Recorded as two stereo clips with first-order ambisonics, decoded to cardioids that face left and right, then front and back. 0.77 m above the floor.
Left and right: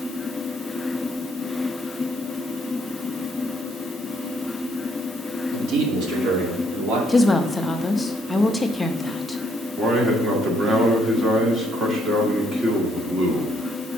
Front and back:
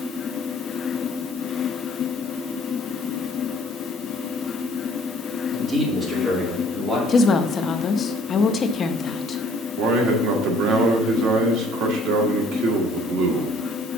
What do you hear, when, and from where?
5.5 s a man speaking: 115° right, 1.7 m; by 7.0 s 105° right, 3 m
7.1 s a woman speaking: 15° left, 0.5 m
9.8 s a man speaking: 155° right, 1.6 m